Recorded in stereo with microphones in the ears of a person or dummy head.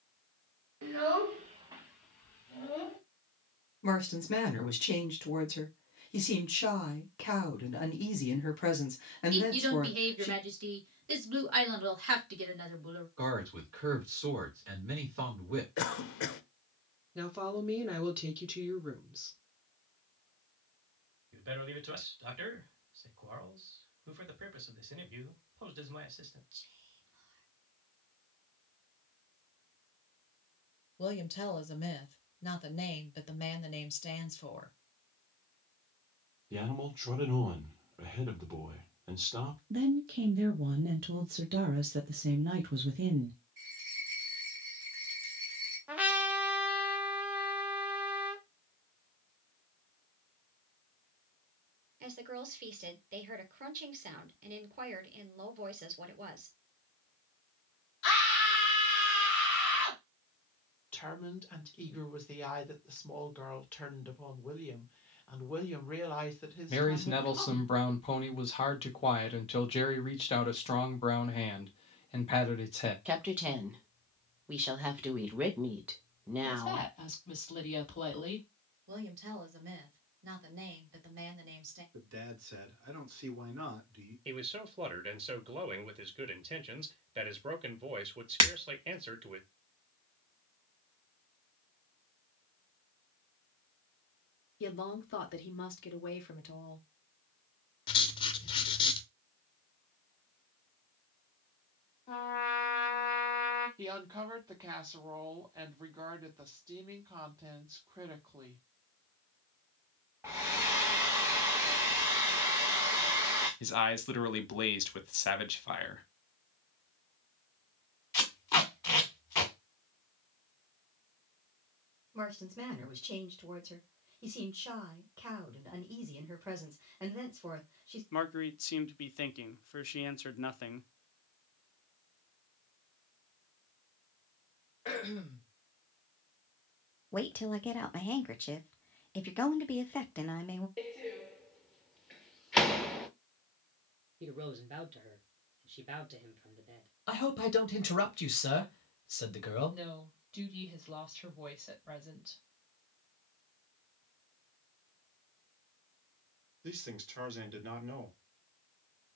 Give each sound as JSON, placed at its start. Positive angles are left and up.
{"t": 0.8, "sound": "a child speaking", "side_deg": -80, "distance_m": 1.0}
{"t": 3.8, "sound": "a woman speaking", "side_deg": 50, "distance_m": 1.1}
{"t": 9.3, "sound": "a woman speaking", "side_deg": -75, "distance_m": 1.6}
{"t": 13.2, "sound": "a man speaking", "side_deg": -85, "distance_m": 1.8}
{"t": 15.8, "sound": "a cough", "side_deg": 65, "distance_m": 0.7}
{"t": 17.1, "sound": "a woman speaking", "side_deg": -5, "distance_m": 0.6}
{"t": 21.3, "sound": "a man speaking", "side_deg": -65, "distance_m": 2.0}
{"t": 26.5, "sound": "whispering", "side_deg": -65, "distance_m": 2.0}
{"t": 31.0, "sound": "a woman speaking", "side_deg": 30, "distance_m": 0.7}
{"t": 36.5, "sound": "a man speaking", "side_deg": -15, "distance_m": 1.2}
{"t": 39.7, "sound": "a woman speaking", "side_deg": -45, "distance_m": 0.5}
{"t": 43.6, "sound": "a bell", "side_deg": -45, "distance_m": 1.2}
{"t": 45.9, "sound": "a trumpet", "side_deg": -5, "distance_m": 0.5}
{"t": 52.0, "sound": "a woman speaking", "side_deg": -45, "distance_m": 1.3}
{"t": 58.0, "sound": "a scream", "side_deg": 55, "distance_m": 1.6}
{"t": 60.9, "sound": "a woman speaking", "side_deg": 10, "distance_m": 1.5}
{"t": 66.7, "sound": "a man speaking", "side_deg": 30, "distance_m": 1.0}
{"t": 73.0, "sound": "a woman speaking", "side_deg": -10, "distance_m": 0.8}
{"t": 76.4, "sound": "a woman speaking", "side_deg": 35, "distance_m": 2.0}
{"t": 78.9, "sound": "a woman speaking", "side_deg": -60, "distance_m": 2.0}
{"t": 81.9, "sound": "a man speaking", "side_deg": -75, "distance_m": 1.8}
{"t": 84.2, "sound": "a man speaking", "side_deg": -30, "distance_m": 0.9}
{"t": 88.4, "sound": "breaking glass", "side_deg": -25, "distance_m": 0.9}
{"t": 94.6, "sound": "a woman speaking", "side_deg": 55, "distance_m": 0.7}
{"t": 97.9, "sound": "writing", "side_deg": 25, "distance_m": 0.6}
{"t": 102.1, "sound": "a trumpet", "side_deg": 40, "distance_m": 2.0}
{"t": 103.8, "sound": "a woman speaking", "side_deg": -20, "distance_m": 1.0}
{"t": 110.2, "sound": "a hair dryer", "side_deg": -10, "distance_m": 0.7}
{"t": 113.6, "sound": "a man speaking", "side_deg": 65, "distance_m": 0.8}
{"t": 118.1, "sound": "tape being pulled", "side_deg": 20, "distance_m": 2.0}
{"t": 122.1, "sound": "a woman speaking", "side_deg": -15, "distance_m": 1.3}
{"t": 128.1, "sound": "a man speaking", "side_deg": 80, "distance_m": 0.5}
{"t": 134.8, "sound": "throat clearing", "side_deg": 30, "distance_m": 1.4}
{"t": 137.1, "sound": "a woman speaking", "side_deg": 10, "distance_m": 0.6}
{"t": 140.8, "sound": "a door slam", "side_deg": 0, "distance_m": 0.6}
{"t": 144.2, "sound": "a man speaking", "side_deg": -40, "distance_m": 0.9}
{"t": 147.1, "sound": "a man speaking", "side_deg": 60, "distance_m": 0.9}
{"t": 149.7, "sound": "a woman speaking", "side_deg": 5, "distance_m": 1.5}
{"t": 156.6, "sound": "a man speaking", "side_deg": -55, "distance_m": 1.5}